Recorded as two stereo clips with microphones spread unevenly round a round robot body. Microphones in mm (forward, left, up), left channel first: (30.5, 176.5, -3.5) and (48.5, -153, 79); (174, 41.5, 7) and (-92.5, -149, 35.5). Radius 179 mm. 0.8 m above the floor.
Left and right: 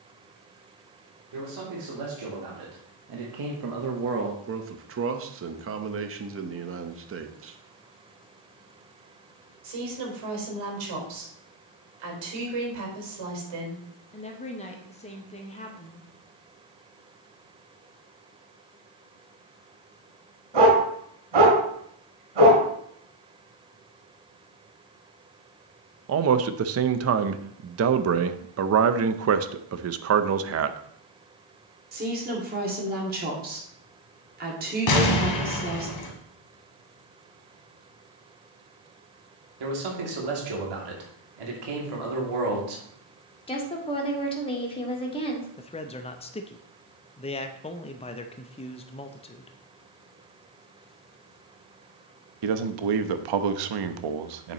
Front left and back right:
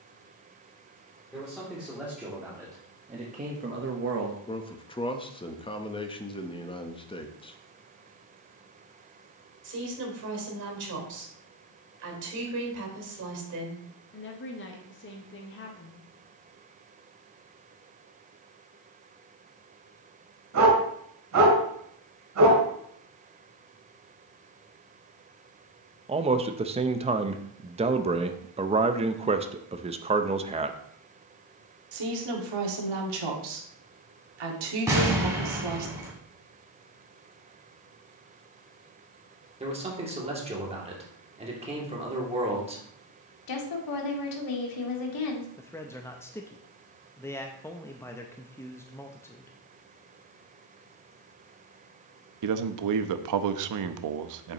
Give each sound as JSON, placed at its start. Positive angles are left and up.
{"t": 1.3, "sound": "a man speaking", "azimuth_deg": -50, "distance_m": 3.0}
{"t": 4.5, "sound": "a man speaking", "azimuth_deg": -30, "distance_m": 1.0}
{"t": 9.6, "sound": "a woman speaking", "azimuth_deg": -100, "distance_m": 4.0}
{"t": 14.1, "sound": "a woman speaking", "azimuth_deg": 55, "distance_m": 1.2}
{"t": 20.5, "sound": "a dog barking", "azimuth_deg": -105, "distance_m": 4.0}
{"t": 26.1, "sound": "a man speaking", "azimuth_deg": -85, "distance_m": 0.6}
{"t": 31.9, "sound": "a woman speaking", "azimuth_deg": -155, "distance_m": 2.0}
{"t": 34.9, "sound": "an explosion", "azimuth_deg": 135, "distance_m": 1.6}
{"t": 39.6, "sound": "a man speaking", "azimuth_deg": -70, "distance_m": 2.5}
{"t": 43.5, "sound": "a woman speaking", "azimuth_deg": 25, "distance_m": 2.0}
{"t": 45.6, "sound": "a man speaking", "azimuth_deg": 100, "distance_m": 0.5}
{"t": 52.4, "sound": "a man speaking", "azimuth_deg": -115, "distance_m": 0.8}